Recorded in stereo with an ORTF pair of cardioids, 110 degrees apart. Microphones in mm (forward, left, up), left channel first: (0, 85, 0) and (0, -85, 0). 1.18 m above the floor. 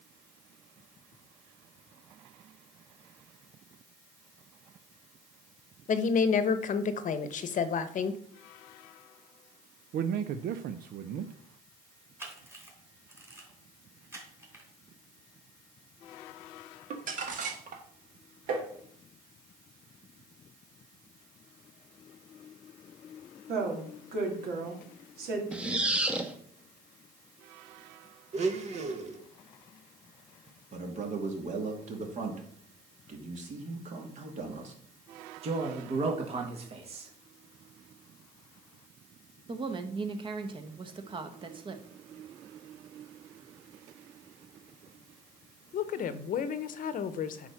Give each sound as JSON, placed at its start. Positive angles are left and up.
{"t": 5.9, "sound": "a woman speaking", "azimuth_deg": 50, "distance_m": 0.9}
{"t": 9.9, "sound": "a man speaking", "azimuth_deg": -65, "distance_m": 0.7}
{"t": 12.2, "sound": "a camera shutter", "azimuth_deg": -15, "distance_m": 3.0}
{"t": 16.9, "sound": "crumpling", "azimuth_deg": -50, "distance_m": 1.7}
{"t": 18.5, "sound": "tapping", "azimuth_deg": -70, "distance_m": 2.5}
{"t": 23.5, "sound": "a woman speaking", "azimuth_deg": -65, "distance_m": 3.0}
{"t": 25.5, "sound": "a squeak", "azimuth_deg": -5, "distance_m": 1.0}
{"t": 28.3, "sound": "a blender", "azimuth_deg": -40, "distance_m": 1.3}
{"t": 30.7, "sound": "a man speaking", "azimuth_deg": -45, "distance_m": 2.5}
{"t": 35.4, "sound": "a man speaking", "azimuth_deg": -35, "distance_m": 1.8}
{"t": 39.5, "sound": "a woman speaking", "azimuth_deg": -30, "distance_m": 1.2}
{"t": 45.7, "sound": "a woman speaking", "azimuth_deg": 55, "distance_m": 0.9}